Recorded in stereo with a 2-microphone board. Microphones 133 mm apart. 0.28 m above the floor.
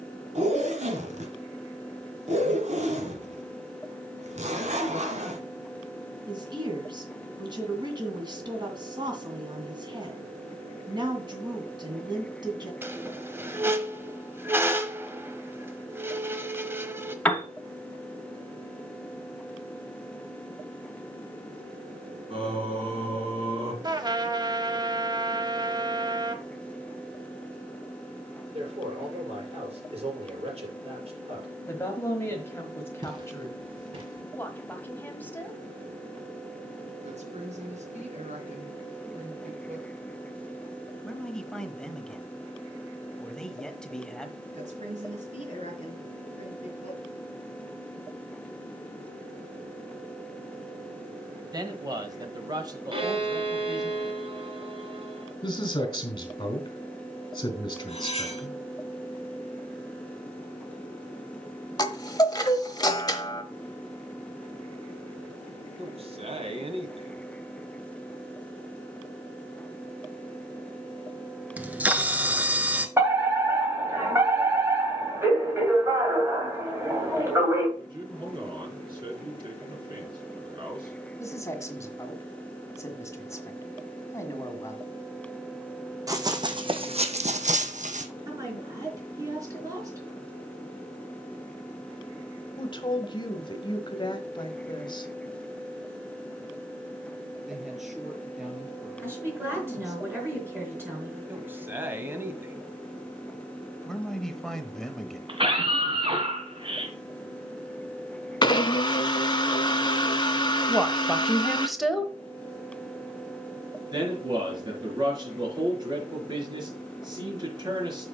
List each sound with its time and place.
0.3 s a zipper: 65° right (ahead or behind), 1.8 m
6.3 s a woman speaking: 35° right (ahead or behind), 2.5 m
12.8 s a squeak: 15° right (ahead or behind), 0.9 m
17.2 s a piano: 10° left (ahead or behind), 1.2 m
22.3 s singing: 45° right (ahead or behind), 2.0 m
23.8 s a trumpet: 35° right (ahead or behind), 0.8 m
28.5 s a man speaking: 50° right (ahead or behind), 5.5 m
31.7 s a woman speaking: 20° left (ahead or behind), 1.4 m
33.0 s footsteps: 35° right (ahead or behind), 3.5 m; by 34.2 s 45° right (ahead or behind), 3.5 m
34.3 s a woman speaking: 15° left (ahead or behind), 1.4 m
37.0 s a woman speaking: 60° right (ahead or behind), 3 m
41.0 s a man speaking: 5° left (ahead or behind), 1.1 m
44.5 s a woman speaking: 70° right (ahead or behind), 4 m
51.5 s a man speaking: 30° right (ahead or behind), 1.3 m
52.9 s a violin: 45° right (ahead or behind), 1.3 m
55.4 s a man speaking: 35° left (ahead or behind), 1.8 m
57.9 s cutlery clinking: 50° left (ahead or behind), 1.4 m
61.8 s a chime: 30° left (ahead or behind), 1.0 m
65.8 s a man speaking: 50° right (ahead or behind), 1.8 m
71.6 s a camera shutter: 10° right (ahead or behind), 0.9 m
73.0 s a fire alarm: 20° right (ahead or behind), 2.5 m
77.8 s a man speaking: 40° right (ahead or behind), 3 m
81.2 s a man speaking: 25° left (ahead or behind), 1.7 m
86.1 s running footsteps: 30° right (ahead or behind), 1.1 m; by 88.1 s 75° right (ahead or behind), 0.9 m
88.3 s a woman speaking: 25° right (ahead or behind), 4.5 m
92.6 s a woman speaking: 40° left (ahead or behind), 1.2 m
97.5 s a woman speaking: 5° right (ahead or behind), 4.5 m
99.0 s a woman speaking: 20° right (ahead or behind), 4 m
101.3 s a man speaking: 15° right (ahead or behind), 1.4 m
103.8 s a man speaking: 5° left (ahead or behind), 0.9 m
105.3 s a scream: 45° right (ahead or behind), 2 m
108.4 s a blender: 35° left (ahead or behind), 0.5 m
110.7 s a woman speaking: centre (ahead or behind), 0.9 m
113.9 s a man speaking: 35° right (ahead or behind), 4 m